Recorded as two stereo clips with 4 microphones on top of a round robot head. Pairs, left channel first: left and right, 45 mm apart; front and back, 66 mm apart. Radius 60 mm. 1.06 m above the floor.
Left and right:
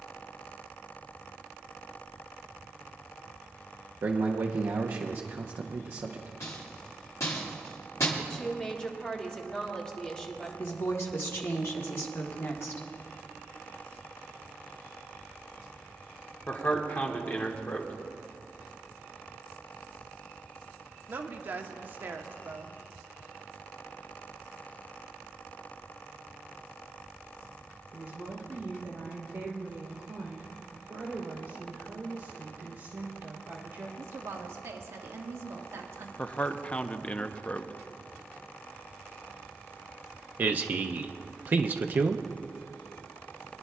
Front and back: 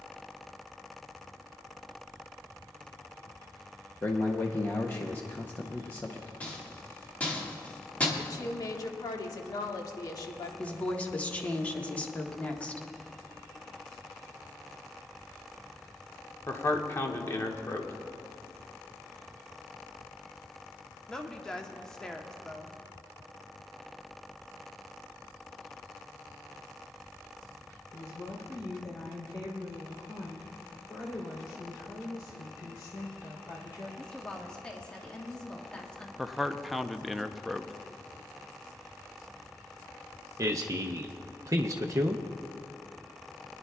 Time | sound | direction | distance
4.0 | a man speaking | 60° right | 0.8 m
6.4 | a rattle | 65° left | 1.8 m
8.2 | a woman speaking | 20° left | 1.4 m
10.6 | a woman speaking | 65° left | 1.6 m
16.5 | a man speaking | 40° left | 1.3 m
21.1 | a woman speaking | 80° right | 0.9 m
27.9 | a woman speaking | 35° right | 3 m
34.0 | a woman speaking | 80° right | 1.2 m
36.2 | a man speaking | 95° left | 0.6 m
40.4 | a man speaking | 140° right | 0.5 m